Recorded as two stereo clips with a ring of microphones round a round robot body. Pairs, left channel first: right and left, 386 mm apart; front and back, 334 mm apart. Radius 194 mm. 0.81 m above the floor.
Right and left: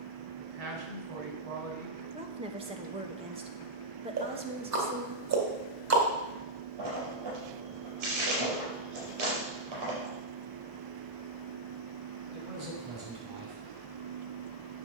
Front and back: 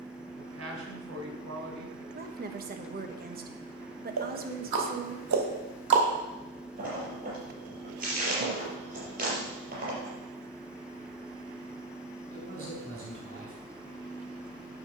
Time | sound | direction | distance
0.4 | a man speaking | 130° left | 3 m
2.1 | a woman speaking | 150° left | 1.0 m
4.2 | ticking | 140° left | 2.5 m
6.8 | a splash | 115° left | 5 m
12.3 | a man speaking | 115° left | 6 m